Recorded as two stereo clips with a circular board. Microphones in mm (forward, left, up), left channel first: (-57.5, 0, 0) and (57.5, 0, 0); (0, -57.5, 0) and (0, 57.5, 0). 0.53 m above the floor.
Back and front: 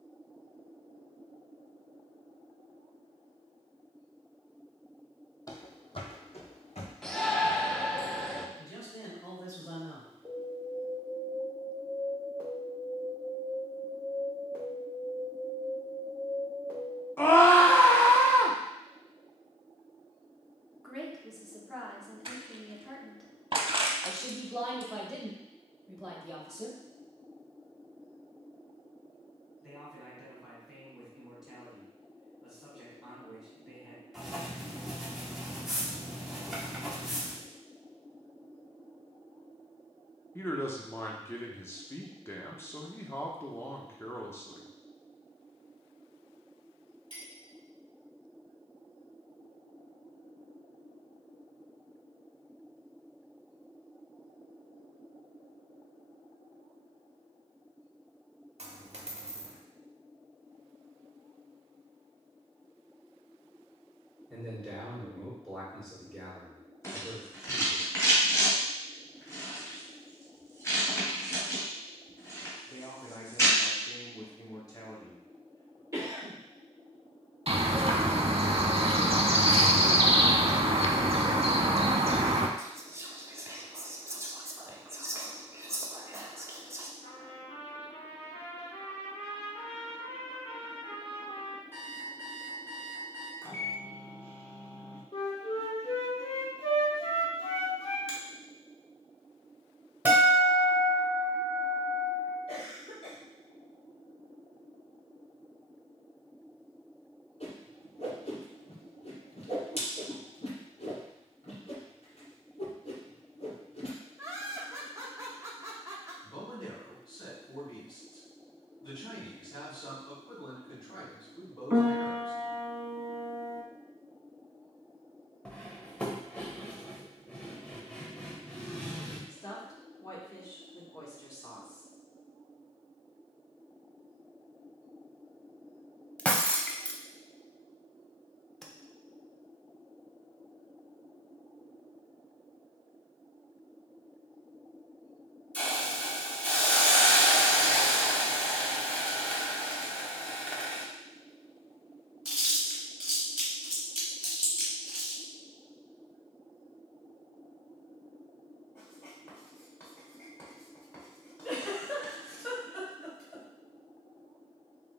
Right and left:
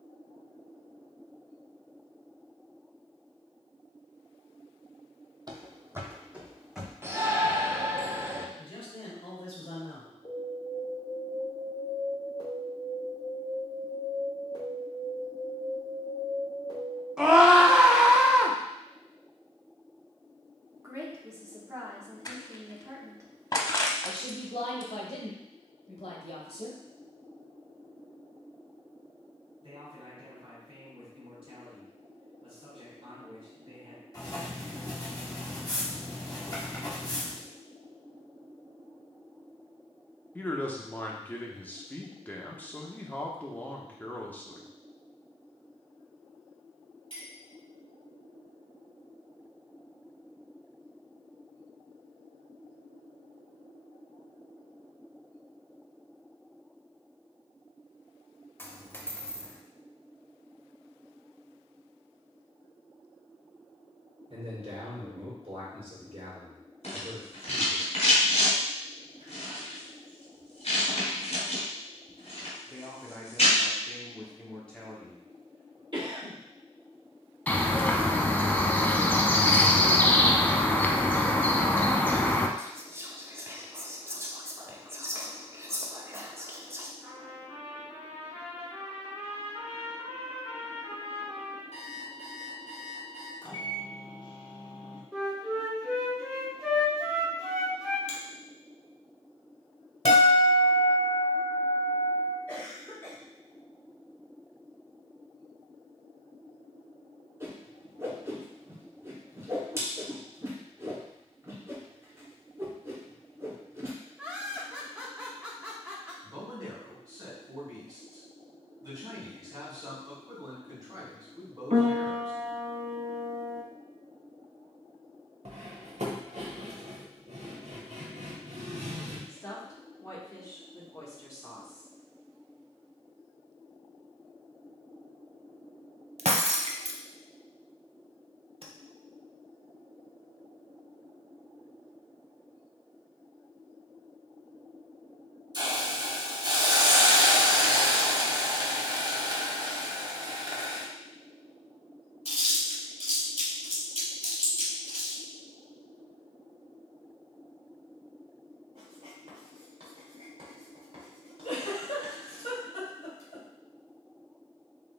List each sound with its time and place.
5.5 s running footsteps: 130° left, 0.8 m; by 6.9 s 175° left, 1.5 m
7.0 s a shout: 105° left, 0.6 m
8.6 s a man speaking: 120° right, 2.5 m
10.2 s an alarm: 110° right, 2.5 m
17.2 s a scream: 155° left, 0.6 m
20.8 s a woman speaking: 95° left, 1.1 m
22.2 s crushing: 35° right, 0.7 m
24.0 s a woman speaking: 90° right, 1.9 m
29.6 s a man speaking: 85° left, 2 m
34.1 s writing: 85° right, 1.5 m
40.4 s a man speaking: 145° right, 0.7 m
47.1 s a clink: 135° right, 2 m
58.6 s a dropped coin: 20° right, 0.7 m
64.3 s a man speaking: 95° left, 1.8 m
66.8 s a rattle: 115° right, 2 m
72.7 s a man speaking: 165° right, 1.0 m
75.9 s a cough: 55° left, 1.5 m
77.5 s a bird: 20° right, 0.6 m
82.6 s whispering: 45° left, 0.7 m
87.0 s a trumpet: 160° left, 2 m
91.7 s an alarm clock: 110° right, 2 m
93.4 s a microwave: 120° right, 0.9 m
95.1 s a flute: 175° left, 1.1 m
98.1 s a finger snap: 95° right, 1.9 m
100.0 s a guitar: 75° right, 1.3 m
102.5 s a cough: 160° right, 2.5 m
107.4 s a whoosh: 155° left, 1.7 m
114.2 s laughter: 20° left, 0.7 m
116.2 s a man speaking: 140° left, 2.5 m
121.7 s a piano: 65° left, 1.1 m
125.5 s cutlery clinking: 100° left, 1.0 m
129.3 s a woman speaking: 135° right, 1.4 m
136.2 s breaking glass: 105° left, 0.6 m
138.6 s tapping: 95° left, 0.8 m
145.5 s a hiss: 110° left, 0.9 m
152.2 s chewing: 80° right, 2 m
158.8 s writing: 115° left, 1.8 m
161.4 s a giggle: 95° right, 2.5 m